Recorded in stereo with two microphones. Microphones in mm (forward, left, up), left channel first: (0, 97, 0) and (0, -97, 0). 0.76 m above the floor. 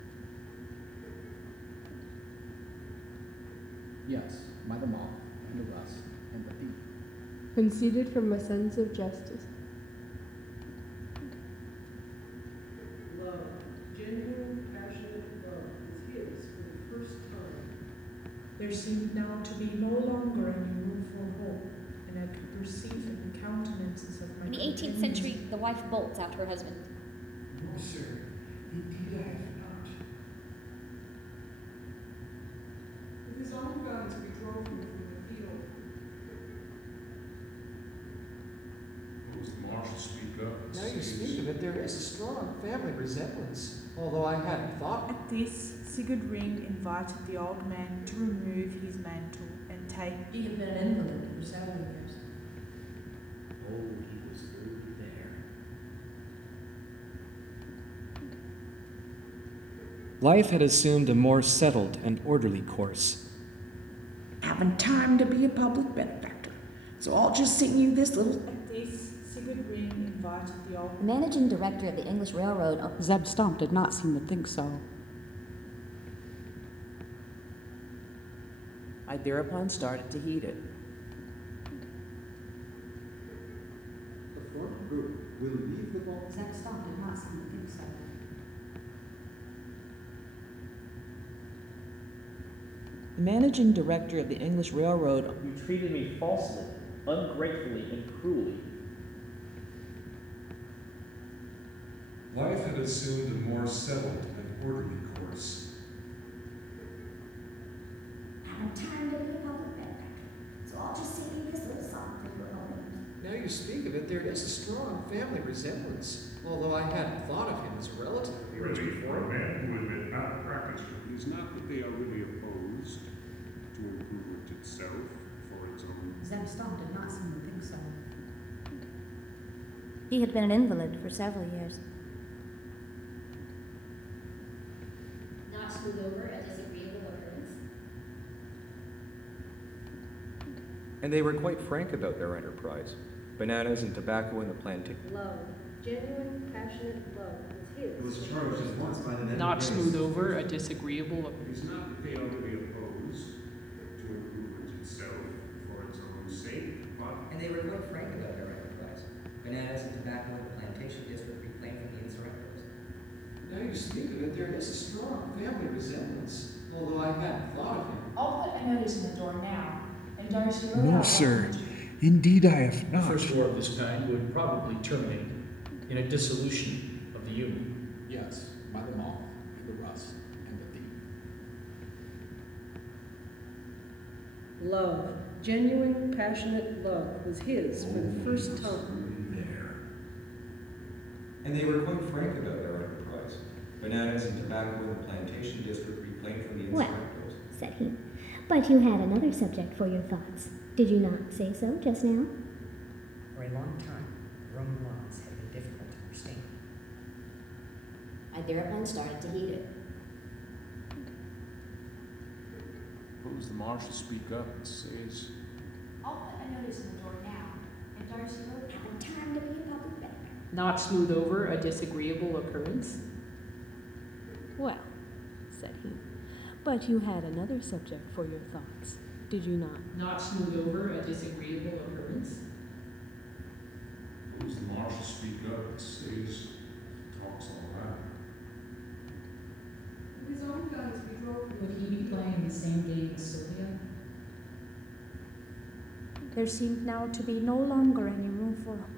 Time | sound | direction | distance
4.1 | a man speaking | 55° right (ahead or behind) | 1.0 m
7.6 | a woman speaking | 15° left (ahead or behind) | 0.7 m
13.1 | a woman speaking | 45° left (ahead or behind) | 8.5 m
18.6 | a woman speaking | 70° left (ahead or behind) | 3 m
24.5 | a woman speaking | 35° right (ahead or behind) | 1.2 m
27.5 | a man speaking | 45° left (ahead or behind) | 8.5 m
33.3 | a woman speaking | 40° left (ahead or behind) | 9 m
39.2 | a man speaking | 80° left | 4.5 m
40.7 | a man speaking | centre (ahead or behind) | 2.5 m
45.1 | a woman speaking | 10° right (ahead or behind) | 1.3 m
50.3 | a woman speaking | 80° right | 4.5 m
53.6 | a man speaking | 65° right (ahead or behind) | 1.6 m
60.2 | a man speaking | 35° right (ahead or behind) | 0.5 m
64.4 | a woman speaking | 70° right (ahead or behind) | 1.1 m
68.5 | a woman speaking | 25° left (ahead or behind) | 2.5 m
71.0 | a woman speaking | 20° right (ahead or behind) | 0.9 m
73.0 | a woman speaking | 30° left (ahead or behind) | 0.6 m
79.1 | a woman speaking | 10° left (ahead or behind) | 0.9 m
84.3 | a man speaking | 65° right (ahead or behind) | 1.8 m
86.3 | a woman speaking | 45° right (ahead or behind) | 5.5 m
93.2 | a woman speaking | 35° right (ahead or behind) | 0.6 m
95.4 | a man speaking | 15° left (ahead or behind) | 1.5 m
102.3 | a man speaking | 80° right | 4 m
108.4 | a woman speaking | 55° right (ahead or behind) | 6.5 m
113.2 | a man speaking | 65° right (ahead or behind) | 2.5 m
118.6 | a man speaking | 75° right (ahead or behind) | 5.5 m
121.0 | a man speaking | 60° left (ahead or behind) | 1.5 m
126.2 | a woman speaking | 70° right (ahead or behind) | 3 m
130.1 | a woman speaking | 10° left (ahead or behind) | 0.7 m
135.5 | a woman speaking | 40° left (ahead or behind) | 9 m
141.0 | a man speaking | 10° right (ahead or behind) | 1.0 m
145.0 | a woman speaking | 5° left (ahead or behind) | 2.5 m
148.0 | a man speaking | 70° right (ahead or behind) | 7.5 m
149.3 | a woman speaking | centre (ahead or behind) | 1.5 m
151.4 | a man speaking | 80° right | 6.5 m
157.3 | a man speaking | 60° left (ahead or behind) | 5 m
163.5 | a man speaking | 70° left (ahead or behind) | 7.5 m
168.2 | a woman speaking | 20° right (ahead or behind) | 5.5 m
170.8 | a man speaking | 50° left (ahead or behind) | 0.6 m
172.9 | a man speaking | 75° right (ahead or behind) | 2.5 m
178.1 | a man speaking | 45° left (ahead or behind) | 2.5 m
184.6 | a woman speaking | 55° right (ahead or behind) | 1.7 m
187.8 | a man speaking | 40° right (ahead or behind) | 4.5 m
191.4 | a man speaking | 35° left (ahead or behind) | 5 m
196.7 | a woman speaking | 40° right (ahead or behind) | 0.7 m
203.3 | a man speaking | 10° right (ahead or behind) | 3.5 m
208.3 | a woman speaking | 35° right (ahead or behind) | 2.5 m
213.2 | a man speaking | 20° left (ahead or behind) | 1.3 m
216.0 | a woman speaking | 10° left (ahead or behind) | 6.5 m
218.7 | a woman speaking | 45° left (ahead or behind) | 2.5 m
220.5 | a woman speaking | 15° left (ahead or behind) | 1.4 m
224.6 | a woman speaking | 25° left (ahead or behind) | 0.6 m
229.9 | a woman speaking | 60° left (ahead or behind) | 9 m
234.3 | a man speaking | 80° right | 5.5 m
240.2 | a woman speaking | 50° left (ahead or behind) | 9.5 m
241.6 | a woman speaking | 70° left (ahead or behind) | 2.5 m
246.4 | a woman speaking | 15° left (ahead or behind) | 0.9 m